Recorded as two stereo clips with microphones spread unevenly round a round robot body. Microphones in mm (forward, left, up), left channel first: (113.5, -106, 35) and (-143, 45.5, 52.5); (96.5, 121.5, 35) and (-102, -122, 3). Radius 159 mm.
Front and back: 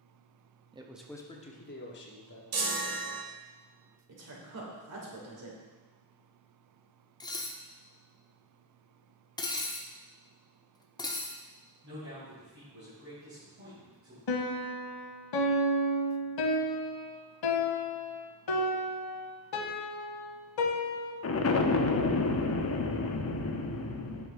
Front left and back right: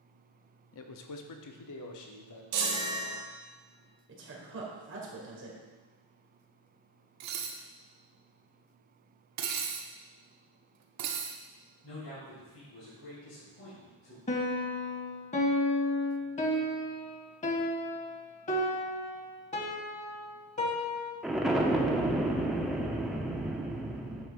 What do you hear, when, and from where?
0.7 s a man speaking: 80° left, 0.7 m; by 2.4 s 15° left, 1.5 m
2.5 s a chime: 165° right, 1.6 m
4.1 s a woman speaking: 175° right, 2.5 m
7.2 s dishes clattering: 105° right, 0.9 m
11.8 s a man speaking: 95° left, 4 m
14.3 s a piano: 15° right, 0.7 m
21.2 s an explosion: 45° right, 0.7 m